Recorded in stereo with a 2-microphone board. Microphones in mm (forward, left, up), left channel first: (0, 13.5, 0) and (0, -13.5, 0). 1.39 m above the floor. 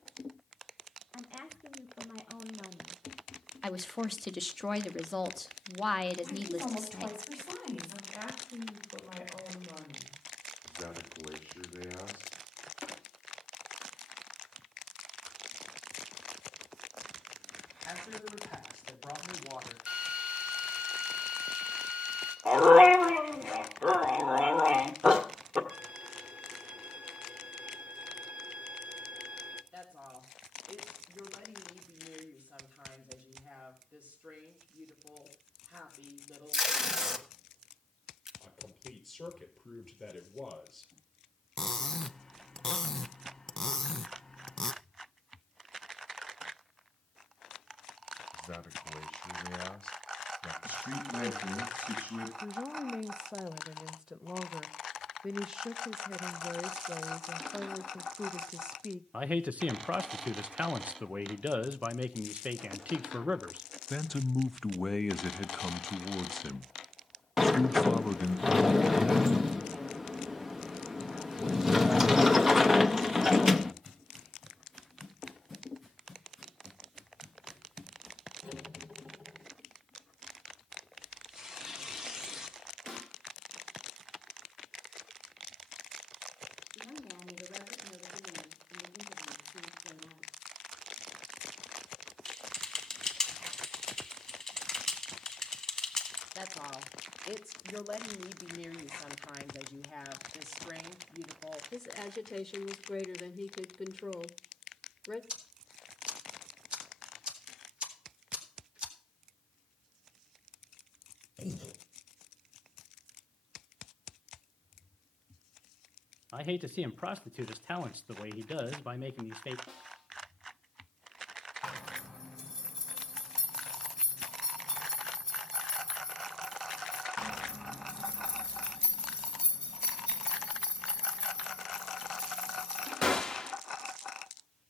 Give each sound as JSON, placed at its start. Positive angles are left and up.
{"t": 1.1, "sound": "a woman speaking", "side_deg": -55, "distance_m": 1.3}
{"t": 3.6, "sound": "a woman speaking", "side_deg": 0, "distance_m": 0.8}
{"t": 6.2, "sound": "a woman speaking", "side_deg": -30, "distance_m": 7.0}
{"t": 7.9, "sound": "a woman speaking", "side_deg": -50, "distance_m": 8.5}
{"t": 10.6, "sound": "a man speaking", "side_deg": -85, "distance_m": 3.5}
{"t": 12.8, "sound": "tapping", "side_deg": -80, "distance_m": 4.0}
{"t": 17.9, "sound": "a man speaking", "side_deg": -35, "distance_m": 9.0}
{"t": 19.9, "sound": "a drill", "side_deg": -40, "distance_m": 2.5}
{"t": 22.4, "sound": "a dog barking", "side_deg": -50, "distance_m": 1.7}
{"t": 25.7, "sound": "a violin", "side_deg": -70, "distance_m": 1.0}
{"t": 29.7, "sound": "a woman speaking", "side_deg": -80, "distance_m": 3.0}
{"t": 36.5, "sound": "tape being pulled", "side_deg": -15, "distance_m": 1.3}
{"t": 38.4, "sound": "a man speaking", "side_deg": 0, "distance_m": 5.0}
{"t": 41.6, "sound": "cutlery clinking", "side_deg": 20, "distance_m": 0.5}
{"t": 48.3, "sound": "a man speaking", "side_deg": 25, "distance_m": 1.2}
{"t": 50.6, "sound": "a man speaking", "side_deg": -65, "distance_m": 7.5}
{"t": 52.4, "sound": "a woman speaking", "side_deg": -30, "distance_m": 0.8}
{"t": 59.1, "sound": "a man speaking", "side_deg": -60, "distance_m": 0.7}
{"t": 63.9, "sound": "a man speaking", "side_deg": 5, "distance_m": 0.5}
{"t": 67.4, "sound": "a sliding door", "side_deg": -10, "distance_m": 0.8}
{"t": 73.8, "sound": "footsteps", "side_deg": -15, "distance_m": 9.5}
{"t": 78.4, "sound": "cutlery clinking", "side_deg": -55, "distance_m": 2.5}
{"t": 81.0, "sound": "tearing paper", "side_deg": -20, "distance_m": 1.0}
{"t": 82.9, "sound": "a snare drum", "side_deg": -25, "distance_m": 3.5}
{"t": 86.8, "sound": "a woman speaking", "side_deg": -75, "distance_m": 5.0}
{"t": 92.2, "sound": "typing on a keyboard", "side_deg": 10, "distance_m": 1.9}
{"t": 96.3, "sound": "a woman speaking", "side_deg": -5, "distance_m": 1.0}
{"t": 101.7, "sound": "a woman speaking", "side_deg": 0, "distance_m": 1.7}
{"t": 105.3, "sound": "ticking", "side_deg": -45, "distance_m": 2.0}
{"t": 111.4, "sound": "breathing", "side_deg": -10, "distance_m": 4.5}
{"t": 116.3, "sound": "a man speaking", "side_deg": -65, "distance_m": 0.8}
{"t": 119.7, "sound": "a snare drum", "side_deg": -30, "distance_m": 2.5}
{"t": 121.6, "sound": "a zipper", "side_deg": -25, "distance_m": 5.5}
{"t": 127.2, "sound": "a zipper", "side_deg": -50, "distance_m": 9.5}
{"t": 133.0, "sound": "a gunshot", "side_deg": 25, "distance_m": 0.8}